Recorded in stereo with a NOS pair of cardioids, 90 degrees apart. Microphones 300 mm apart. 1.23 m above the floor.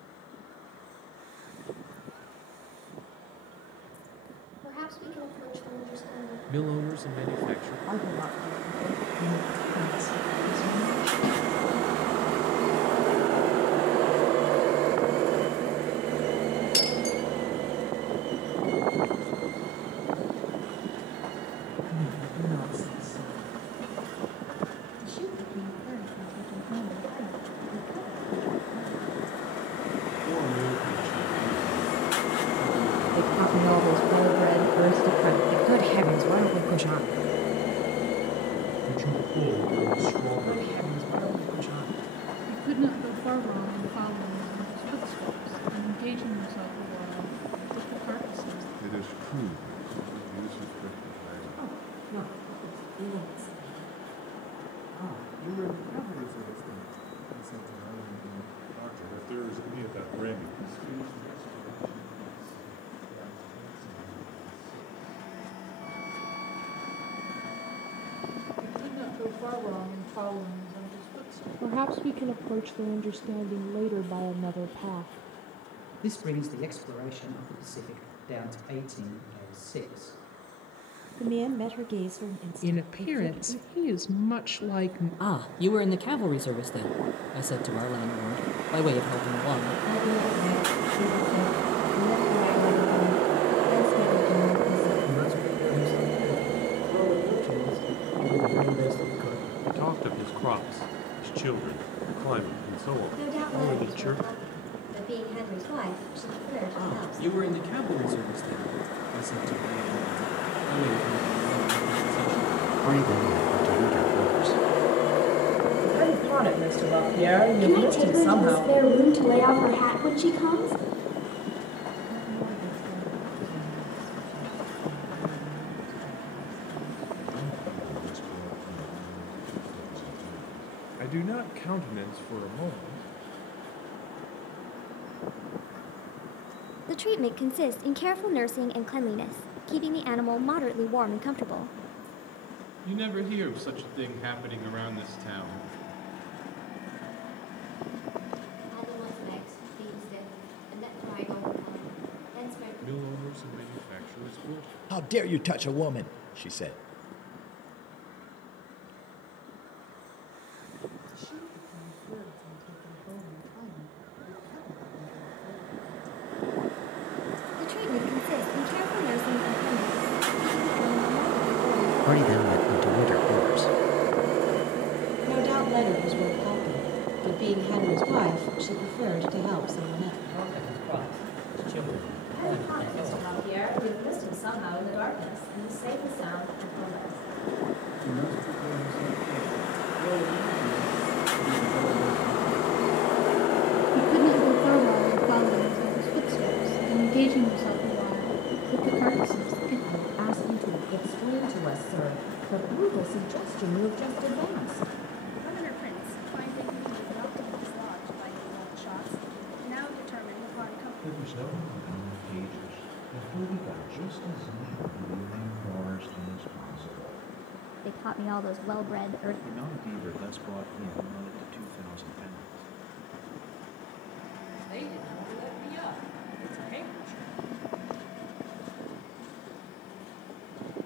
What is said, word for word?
Perhaps we can approach from understanding. Mill owners and manufacturers. Perhaps we can approach their understanding later by another path. This brings the exploration of the Pacific down to eighteen oh six. The man met her gaze for an instant. In appearance, he is much like... Ah, you were in the cavalry service then, I said to our landlord, by way of helping along. He talked of his crops, his children, the climate, and so on. No doubt all in the church. But being Henry's wife, she preferred her house. You were in the cavalry service then, I said to her. Are you going to read our orders? How do you plot it, Mister LaPierre? You've listed it somehow. Can I take her into the spare room to lay out her hat when she comes? I do not countenance for a moment. The treatment consists in careful nursing and cleanliness, keeping the animal moderately warm and comfortable. You never hear of such a thing happening around this town. Mill owners and manufacturers will... How dare you touch a woman, she said. Party then went into winter quarters. No doubt Leonard was worth helping, but being Henry's wife, she preferred to help someone else. I thought Mister LaPierre would have listened somehow in the darkness and the safe and sound of progress. He could not go far while in following his mother's footsteps and engaging himself a while with the carcasses. Ask you to explain to us, sir, the brutal suggestion you have just advanced. Governor Prince, finding he was not to be dislodged by his own shots, now determined upon coming. It was known among the pages that Toby got just as near to the main forest as possible. They taught me all those well-bred earth... The amount of beaver thus brought in amounted to two thousand pounds. They didn't want to let me up. It's a handkerchief.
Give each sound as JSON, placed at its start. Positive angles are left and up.
{"t": 4.6, "sound": "a woman speaking", "azimuth_deg": 15, "distance_m": 5.0}
{"t": 6.5, "sound": "a man speaking", "azimuth_deg": -45, "distance_m": 0.8}
{"t": 7.9, "sound": "a woman speaking", "azimuth_deg": -10, "distance_m": 1.9}
{"t": 9.2, "sound": "a woman speaking", "azimuth_deg": 60, "distance_m": 5.5}
{"t": 11.2, "sound": "a snare drum", "azimuth_deg": 60, "distance_m": 4.0}
{"t": 16.7, "sound": "breaking glass", "azimuth_deg": 35, "distance_m": 6.5}
{"t": 21.9, "sound": "a woman speaking", "azimuth_deg": -20, "distance_m": 1.7}
{"t": 25.0, "sound": "a woman speaking", "azimuth_deg": -5, "distance_m": 8.5}
{"t": 30.1, "sound": "a man speaking", "azimuth_deg": 30, "distance_m": 3.0}
{"t": 33.1, "sound": "a woman speaking", "azimuth_deg": -45, "distance_m": 0.9}
{"t": 35.7, "sound": "a woman speaking", "azimuth_deg": -70, "distance_m": 1.2}
{"t": 38.9, "sound": "a man speaking", "azimuth_deg": -50, "distance_m": 3.5}
{"t": 40.4, "sound": "a woman speaking", "azimuth_deg": -55, "distance_m": 3.5}
{"t": 42.5, "sound": "a woman speaking", "azimuth_deg": -50, "distance_m": 2.0}
{"t": 48.8, "sound": "a man speaking", "azimuth_deg": -45, "distance_m": 0.9}
{"t": 51.6, "sound": "a woman speaking", "azimuth_deg": -20, "distance_m": 4.0}
{"t": 55.0, "sound": "a man speaking", "azimuth_deg": 10, "distance_m": 7.5}
{"t": 58.8, "sound": "a man speaking", "azimuth_deg": -30, "distance_m": 1.6}
{"t": 60.6, "sound": "a man speaking", "azimuth_deg": 50, "distance_m": 6.5}
{"t": 65.8, "sound": "a violin", "azimuth_deg": -25, "distance_m": 2.5}
{"t": 68.6, "sound": "a woman speaking", "azimuth_deg": -10, "distance_m": 4.5}
{"t": 71.6, "sound": "a woman speaking", "azimuth_deg": -20, "distance_m": 0.5}
{"t": 76.0, "sound": "a man speaking", "azimuth_deg": 70, "distance_m": 1.5}
{"t": 81.2, "sound": "a woman speaking", "azimuth_deg": -20, "distance_m": 0.6}
{"t": 82.6, "sound": "a woman speaking", "azimuth_deg": 30, "distance_m": 0.7}
{"t": 85.2, "sound": "a man speaking", "azimuth_deg": 20, "distance_m": 0.8}
{"t": 89.8, "sound": "a woman speaking", "azimuth_deg": 55, "distance_m": 6.0}
{"t": 95.0, "sound": "a man speaking", "azimuth_deg": -60, "distance_m": 3.0}
{"t": 99.7, "sound": "a man speaking", "azimuth_deg": 60, "distance_m": 1.0}
{"t": 103.2, "sound": "a woman speaking", "azimuth_deg": 0, "distance_m": 6.0}
{"t": 106.8, "sound": "a man speaking", "azimuth_deg": 45, "distance_m": 2.5}
{"t": 112.8, "sound": "a man speaking", "azimuth_deg": 0, "distance_m": 2.5}
{"t": 115.8, "sound": "a woman speaking", "azimuth_deg": -5, "distance_m": 6.5}
{"t": 117.6, "sound": "a woman speaking", "azimuth_deg": 20, "distance_m": 3.5}
{"t": 122.1, "sound": "a woman speaking", "azimuth_deg": -30, "distance_m": 1.2}
{"t": 127.2, "sound": "a man speaking", "azimuth_deg": 35, "distance_m": 4.5}
{"t": 131.0, "sound": "a man speaking", "azimuth_deg": 30, "distance_m": 0.9}
{"t": 136.9, "sound": "a woman speaking", "azimuth_deg": 40, "distance_m": 0.5}
{"t": 142.8, "sound": "a man speaking", "azimuth_deg": -45, "distance_m": 2.0}
{"t": 148.7, "sound": "a woman speaking", "azimuth_deg": 65, "distance_m": 5.5}
{"t": 152.8, "sound": "a man speaking", "azimuth_deg": -40, "distance_m": 0.8}
{"t": 154.9, "sound": "a man speaking", "azimuth_deg": 25, "distance_m": 0.7}
{"t": 161.1, "sound": "a woman speaking", "azimuth_deg": 15, "distance_m": 5.0}
{"t": 167.6, "sound": "a woman speaking", "azimuth_deg": -30, "distance_m": 1.8}
{"t": 172.1, "sound": "a man speaking", "azimuth_deg": 45, "distance_m": 0.5}
{"t": 175.3, "sound": "a woman speaking", "azimuth_deg": -20, "distance_m": 4.0}
{"t": 180.2, "sound": "a man speaking", "azimuth_deg": -20, "distance_m": 6.5}
{"t": 182.3, "sound": "a woman speaking", "azimuth_deg": 60, "distance_m": 5.5}
{"t": 188.0, "sound": "a man speaking", "azimuth_deg": 30, "distance_m": 2.5}
{"t": 193.9, "sound": "a woman speaking", "azimuth_deg": 25, "distance_m": 2.0}
{"t": 199.9, "sound": "a woman speaking", "azimuth_deg": 55, "distance_m": 1.3}
{"t": 205.4, "sound": "a woman speaking", "azimuth_deg": 35, "distance_m": 2.5}
{"t": 211.0, "sound": "a man speaking", "azimuth_deg": 0, "distance_m": 6.5}
{"t": 217.8, "sound": "a woman speaking", "azimuth_deg": 50, "distance_m": 0.5}
{"t": 219.4, "sound": "a man speaking", "azimuth_deg": -5, "distance_m": 1.4}
{"t": 224.7, "sound": "a woman speaking", "azimuth_deg": 40, "distance_m": 3.0}